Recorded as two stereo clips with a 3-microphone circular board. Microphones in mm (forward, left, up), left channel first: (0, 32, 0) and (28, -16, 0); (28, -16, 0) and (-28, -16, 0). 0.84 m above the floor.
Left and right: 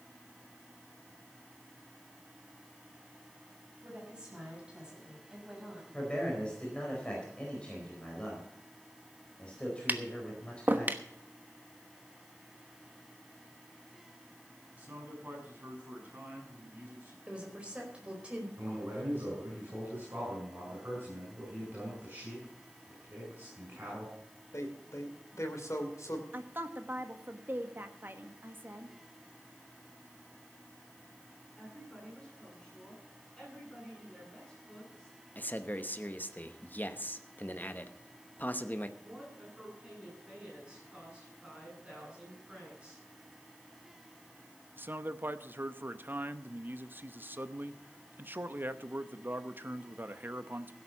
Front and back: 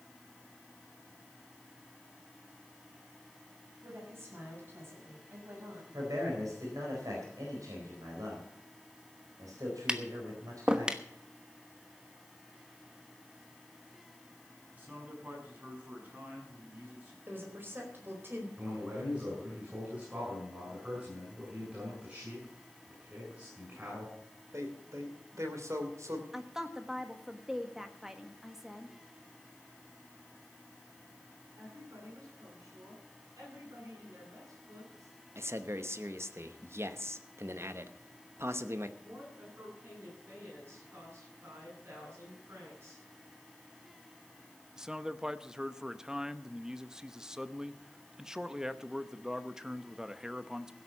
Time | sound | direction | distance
3.8 | a woman speaking | 130° right | 6.5 m
5.9 | a man speaking | 170° right | 4.5 m
9.9 | tapping | 105° right | 1.0 m
14.8 | a man speaking | 120° right | 6 m
17.3 | a woman speaking | 130° right | 4.5 m
18.6 | a man speaking | 110° right | 7.5 m
24.5 | a man speaking | 150° left | 2.5 m
26.3 | a woman speaking | 100° right | 1.4 m
31.6 | a woman speaking | 160° right | 9 m
35.4 | a man speaking | 165° left | 0.9 m
39.0 | a woman speaking | 135° right | 9.5 m
44.8 | a man speaking | 105° right | 0.7 m